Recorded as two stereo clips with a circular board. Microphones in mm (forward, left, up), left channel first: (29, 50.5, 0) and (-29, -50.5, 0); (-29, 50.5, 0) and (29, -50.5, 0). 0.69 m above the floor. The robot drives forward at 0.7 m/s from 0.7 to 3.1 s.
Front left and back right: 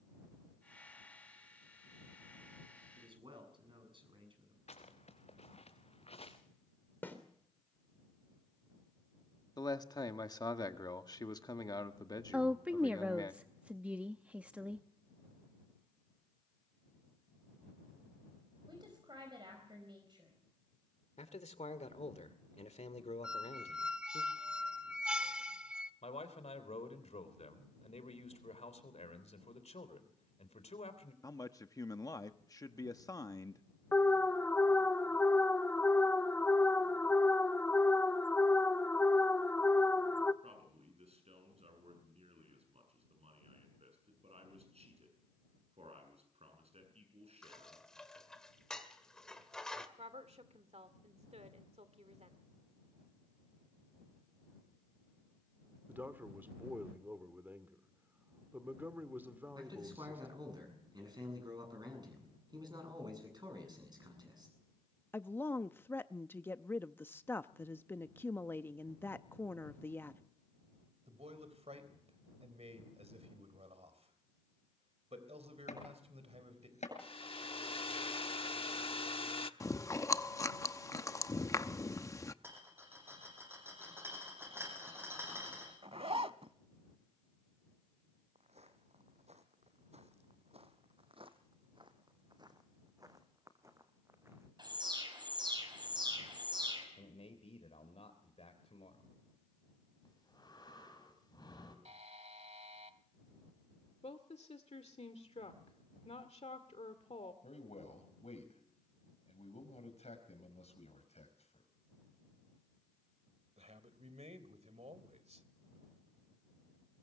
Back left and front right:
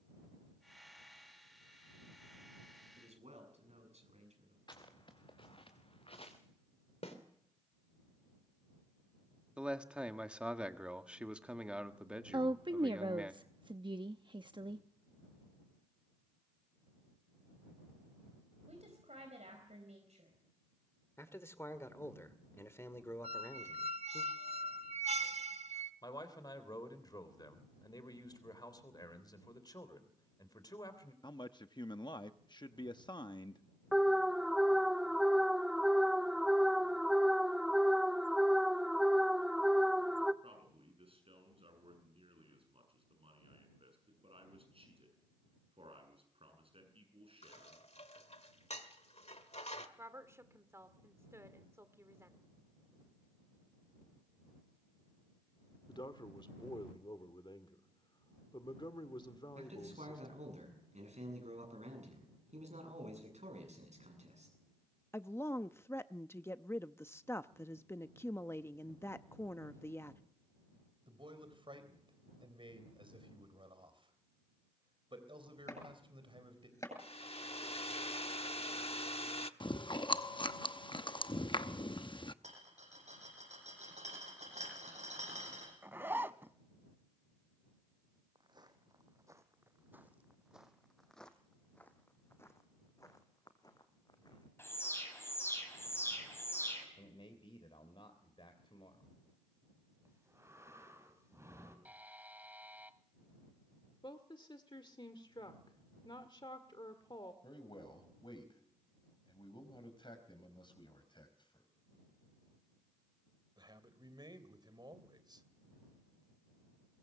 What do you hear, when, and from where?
3.0 s a man speaking: 75° right, 7.5 m
4.7 s footsteps: 75° left, 2.5 m; by 6.4 s 90° left, 3 m
7.0 s a snare drum: 130° left, 3 m
9.6 s a man speaking: 20° left, 1.4 m
12.3 s a woman speaking: 45° right, 0.6 m
18.7 s a woman speaking: 75° right, 4.5 m
21.2 s a man speaking: 55° left, 1.9 m
23.2 s a squeak: 40° right, 0.8 m
26.0 s a man speaking: 70° left, 3.5 m
31.2 s a man speaking: 100° left, 0.8 m
33.9 s an alarm: 25° left, 0.7 m
40.4 s a man speaking: 95° right, 7.5 m
47.4 s dishes clattering: 145° left, 1.7 m
50.0 s a woman speaking: 125° right, 2 m
55.9 s a man speaking: 165° left, 1.8 m
59.5 s a man speaking: 70° right, 8 m
65.1 s a woman speaking: 95° left, 0.5 m
71.1 s a man speaking: 100° right, 4 m
75.7 s chopping: 55° left, 8 m
77.0 s a hair dryer: 95° left, 0.9 m
79.6 s chewing: 110° left, 0.7 m
82.4 s a rattle: 50° right, 8 m
85.8 s a zipper: 125° right, 0.8 m
88.3 s footsteps: 105° right, 2 m; by 94.5 s 170° left, 3 m
94.6 s an alarm: 170° right, 6.5 m
97.0 s a man speaking: 80° left, 2.5 m
100.0 s breathing: 5° left, 4 m
101.8 s a buzzer: 135° right, 1.4 m
104.0 s a woman speaking: 75° left, 1.7 m
107.4 s a man speaking: 75° left, 4.5 m
113.6 s a man speaking: 110° right, 2.5 m